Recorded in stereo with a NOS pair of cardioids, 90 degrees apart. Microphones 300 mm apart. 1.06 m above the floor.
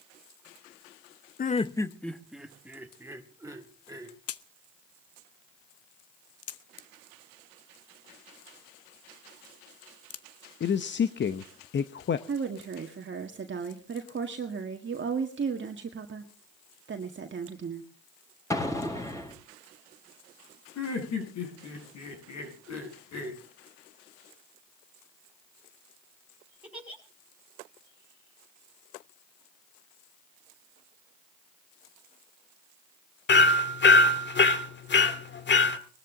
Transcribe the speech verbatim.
It is seeking a quest. I wouldn't hurry for her, said Dolly, but of course you'll hurry. You always do, don't you, Papa? Then they sat down to dinner.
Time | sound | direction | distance
1.4 | laughter | 30° left | 0.7 m
4.3 | a crack | 55° left | 0.8 m
10.6 | a man speaking | 40° left | 0.8 m
12.3 | a woman speaking | 40° right | 1.9 m
18.5 | an explosion | 10° left | 6.5 m
20.8 | laughter | 65° left | 8 m
26.6 | a giggle | 5° right | 6 m
33.3 | hammering | 40° left | 1.7 m